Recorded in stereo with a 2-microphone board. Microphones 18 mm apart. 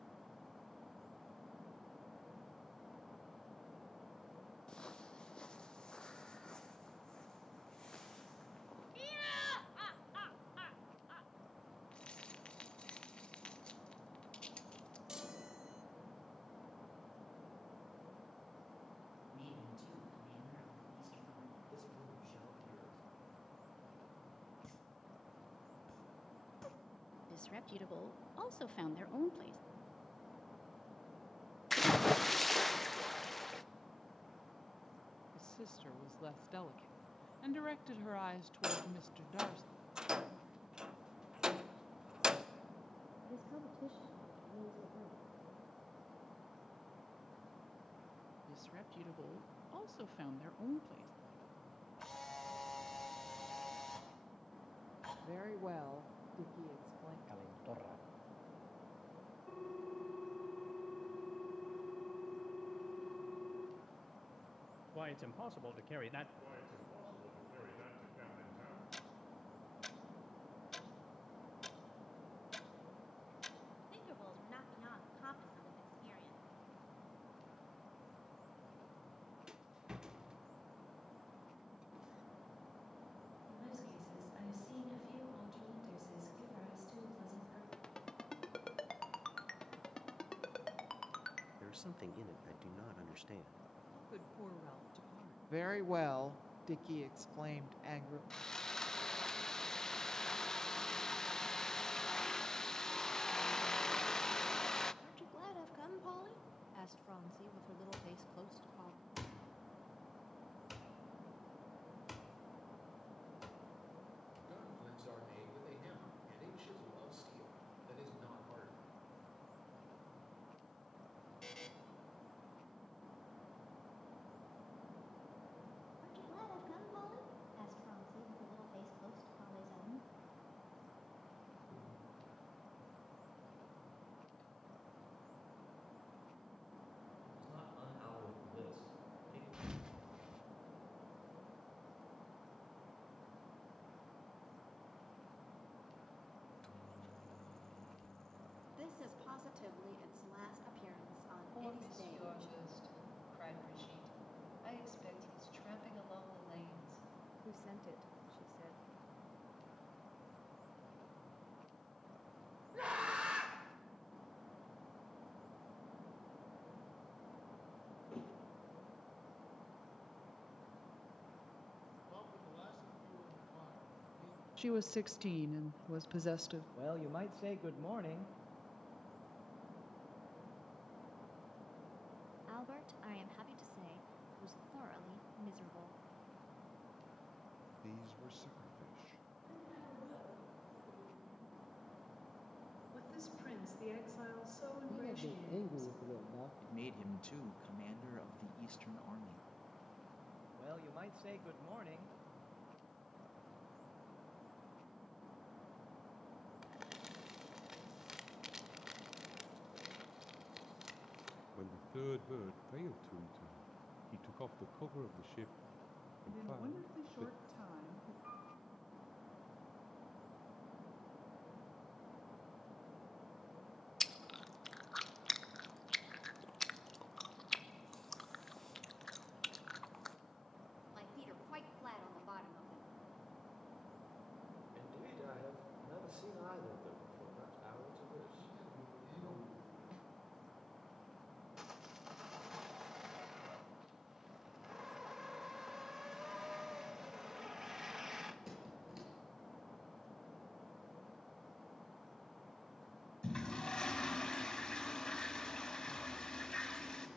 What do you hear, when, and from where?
4.7 s footsteps: 45° left (ahead or behind), 1.8 m; by 8.8 s 35° left (ahead or behind), 5.5 m
8.9 s laughter: 20° left (ahead or behind), 0.5 m
11.9 s keys jangling: 70° left (ahead or behind), 0.9 m
15.1 s a chime: 35° right (ahead or behind), 1.5 m
19.2 s a man speaking: 5° right (ahead or behind), 7.5 m
21.7 s a man speaking: 20° left (ahead or behind), 5 m
24.6 s a pop: 20° left (ahead or behind), 1.9 m
27.3 s a woman speaking: 60° left (ahead or behind), 0.6 m
31.7 s a splash: 10° left (ahead or behind), 0.6 m
35.4 s a woman speaking: 40° left (ahead or behind), 0.6 m
38.6 s a rattle: 45° right (ahead or behind), 0.5 m
43.3 s a woman speaking: 70° right (ahead or behind), 2 m
48.5 s a woman speaking: centre (ahead or behind), 0.5 m
52.0 s a camera shutter: 20° left (ahead or behind), 5 m
55.2 s a woman speaking: 70° right (ahead or behind), 0.6 m
57.3 s a man speaking: 50° right (ahead or behind), 0.8 m
59.5 s a ringtone: 5° left (ahead or behind), 3 m
64.9 s a man speaking: 10° right (ahead or behind), 0.5 m
66.4 s a man speaking: 70° right (ahead or behind), 5 m
68.9 s ticking: 15° left (ahead or behind), 0.7 m
73.9 s a woman speaking: 65° left (ahead or behind), 2 m
79.5 s a rattle: 45° right (ahead or behind), 0.9 m
83.5 s a woman speaking: 15° right (ahead or behind), 8.5 m
87.7 s a ringtone: 45° left (ahead or behind), 1.2 m
91.6 s a man speaking: 40° right (ahead or behind), 0.6 m
93.9 s a woman speaking: 45° left (ahead or behind), 0.9 m
95.5 s a woman speaking: 20° right (ahead or behind), 0.6 m
98.3 s sawing: 30° left (ahead or behind), 0.7 m
105.0 s a woman speaking: 35° left (ahead or behind), 1.1 m
107.9 s an alarm clock: 5° right (ahead or behind), 2 m
114.4 s a man speaking: 30° right (ahead or behind), 5.5 m
121.4 s a buzzer: 30° left (ahead or behind), 2.0 m
126.0 s a woman speaking: 15° left (ahead or behind), 2 m
131.6 s a crack: 65° left (ahead or behind), 4.5 m
137.2 s a man speaking: 80° right, 5.5 m
139.5 s a thud: 45° right (ahead or behind), 1.0 m
146.4 s a microwave: 35° left (ahead or behind), 0.7 m
148.8 s a woman speaking: 65° right (ahead or behind), 2.5 m
151.5 s a woman speaking: 30° left (ahead or behind), 6 m
157.4 s a woman speaking: 25° right (ahead or behind), 1.5 m
162.7 s a scream: 85° right, 4.5 m
168.1 s a thud: 45° left (ahead or behind), 3 m
172.1 s a man speaking: 15° left (ahead or behind), 4.5 m
174.6 s a woman speaking: 25° right (ahead or behind), 0.5 m
176.8 s a man speaking: 20° right (ahead or behind), 0.9 m
182.5 s a woman speaking: 75° right (ahead or behind), 1.0 m
187.8 s a man speaking: 15° right (ahead or behind), 0.7 m
189.5 s a woman speaking: 5° right (ahead or behind), 9.5 m
192.9 s a woman speaking: 15° left (ahead or behind), 6 m
194.9 s a man speaking: 65° left (ahead or behind), 0.8 m
196.6 s a man speaking: 75° left (ahead or behind), 1.1 m
200.6 s a man speaking: 80° right, 1.1 m
206.6 s crumpling: 25° right (ahead or behind), 1.3 m
211.6 s a man speaking: 10° right (ahead or behind), 0.6 m
216.3 s a woman speaking: 45° right (ahead or behind), 1.5 m
218.2 s a piano: 80° right, 4.5 m
224.0 s chewing: 15° left (ahead or behind), 0.8 m
230.9 s a woman speaking: 15° right (ahead or behind), 3 m
234.8 s a man speaking: 70° right (ahead or behind), 4 m
238.4 s a man speaking: 20° right (ahead or behind), 8.5 m
239.9 s a snare drum: 60° right (ahead or behind), 0.8 m
241.6 s sawing: 25° right (ahead or behind), 1.5 m
248.5 s a squeak: 20° right (ahead or behind), 7 m
253.2 s a toilet flushing: 50° left (ahead or behind), 5 m